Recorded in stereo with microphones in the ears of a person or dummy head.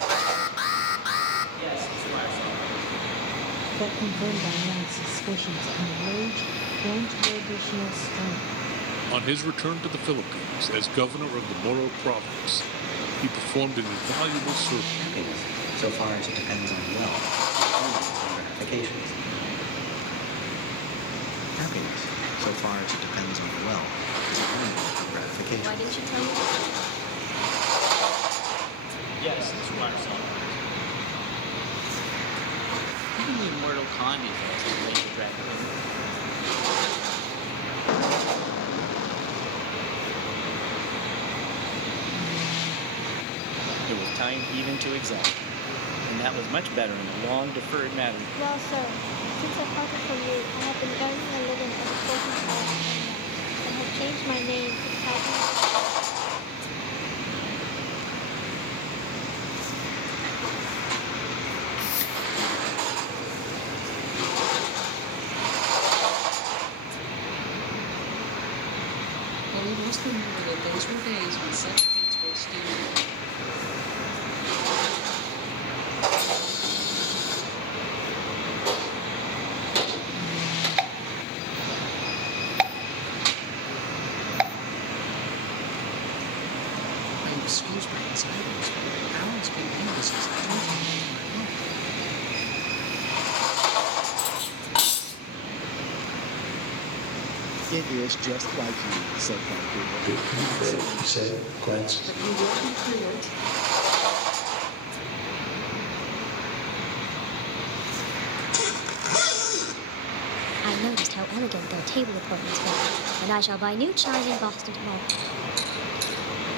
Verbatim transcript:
But confirmed by Land's suspicions and rage grown to additional strength. On his return to the Philippines as governor of the Moro province, he performed an invaluable service. Happiness, so far as it depends on wealth, and ramifications. Happiness, so far as it depends on wealth, and gratification. Why didn't you tell me? Yes, it's why I'm selling. Even the immortal Condi fans can make the Dracula. It was time even to examine, and that was much better in a long-deferred matter. Well, sir, since I parted from you, I have been earning a living as a fortune teller and have changed my name to Calvin. Well, we must remember that those were days when such feats were esteemed. Excuse my anxieties, but Alan's been in this as I told him in my life. It is just like you, said Doctor What said, Glance. But you will be cleared. I noticed how elegant their table appointments were, and I shall buy new china in Boston tomorrow.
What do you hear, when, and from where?
0.1 s an alarm: 65° left (ahead or behind), 2 m
1.6 s a man speaking: 50° right (ahead or behind), 5.5 m
3.8 s a woman speaking: 20° right (ahead or behind), 0.8 m
9.1 s a man speaking: 50° right (ahead or behind), 0.7 m
15.0 s a man speaking: 60° right (ahead or behind), 4 m
21.6 s a man speaking: 80° left, 1.3 m
25.6 s a woman speaking: 75° left (ahead or behind), 2 m
29.2 s a man speaking: 35° left (ahead or behind), 8 m
33.2 s a man speaking: 70° right (ahead or behind), 1.2 m
37.9 s an explosion: 75° left (ahead or behind), 0.6 m
43.9 s a man speaking: 40° right (ahead or behind), 0.8 m
48.4 s a woman speaking: 35° left (ahead or behind), 0.8 m
61.8 s a whoosh: 40° left (ahead or behind), 3.5 m
69.5 s a woman speaking: 50° right (ahead or behind), 2.5 m
71.8 s a bicycle bell: 25° left (ahead or behind), 2 m
76.2 s boiling: 20° left (ahead or behind), 6.5 m
78.7 s a gunshot: 30° right (ahead or behind), 7 m
80.8 s a pop: 5° right (ahead or behind), 1.0 m
87.2 s a man speaking: 75° right (ahead or behind), 2.5 m
94.2 s cutlery clinking: 35° left (ahead or behind), 1.6 m
97.7 s a man speaking: 15° right (ahead or behind), 0.6 m
100.0 s a man speaking: 55° right (ahead or behind), 6 m
102.1 s a woman speaking: 80° left, 2.5 m
108.5 s a zipper: 60° left (ahead or behind), 2 m
110.6 s a woman speaking: 70° right (ahead or behind), 0.8 m
115.1 s chewing: 80° right, 9.5 m